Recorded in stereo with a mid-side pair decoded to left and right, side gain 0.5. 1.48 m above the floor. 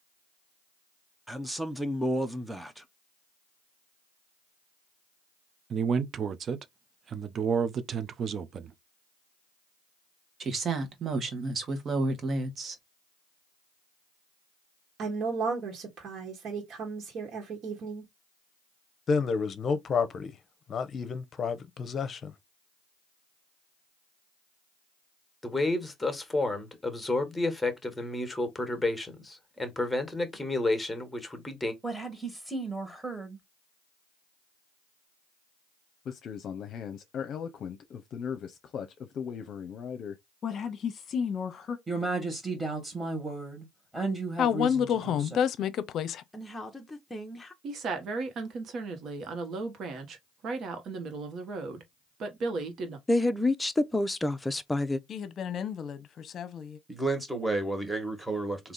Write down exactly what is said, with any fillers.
And something more than that. And he went towards it, and the door of the tent was open. She sat motionless with lowered lids. I'm no longer surprised that he comes here every evening. Then there is no property, not even private possession. The waves thus formed absorb the effect of the mutual perturbations and prevent an accumulation which would be dangerous. What had he seen or heard? Blisters on the hands are eloquent of the nervous clutch of the wavering rider. What had he seen or heard? Your Majesty doubts my word, and you have how one little home so. does make a place. And how did the thing happen? He sat very unconcernedly on a low branch right out in the middle of the road, but Billy did not. They had reached the post office by the... He had been an invalid for several years. He glanced away while the angry color left his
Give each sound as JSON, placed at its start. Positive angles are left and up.
{"t": 1.3, "sound": "a man speaking", "azimuth_deg": -10, "distance_m": 0.7}
{"t": 5.7, "sound": "a man speaking", "azimuth_deg": -50, "distance_m": 0.6}
{"t": 10.4, "sound": "a woman speaking", "azimuth_deg": -45, "distance_m": 1.4}
{"t": 15.0, "sound": "a woman speaking", "azimuth_deg": -60, "distance_m": 1.7}
{"t": 19.1, "sound": "a man speaking", "azimuth_deg": 40, "distance_m": 0.8}
{"t": 25.4, "sound": "a man speaking", "azimuth_deg": 10, "distance_m": 1.5}
{"t": 31.8, "sound": "a woman speaking", "azimuth_deg": -15, "distance_m": 1.8}
{"t": 36.0, "sound": "a man speaking", "azimuth_deg": 55, "distance_m": 0.7}
{"t": 40.4, "sound": "a woman speaking", "azimuth_deg": 45, "distance_m": 1.0}
{"t": 41.9, "sound": "a woman speaking", "azimuth_deg": -15, "distance_m": 1.8}
{"t": 44.4, "sound": "a woman speaking", "azimuth_deg": 60, "distance_m": 0.6}
{"t": 46.3, "sound": "a woman speaking", "azimuth_deg": 10, "distance_m": 0.9}
{"t": 47.6, "sound": "a woman speaking", "azimuth_deg": -60, "distance_m": 1.5}
{"t": 53.1, "sound": "a woman speaking", "azimuth_deg": 10, "distance_m": 0.6}
{"t": 55.1, "sound": "a woman speaking", "azimuth_deg": 50, "distance_m": 0.9}
{"t": 56.9, "sound": "a man speaking", "azimuth_deg": -10, "distance_m": 1.7}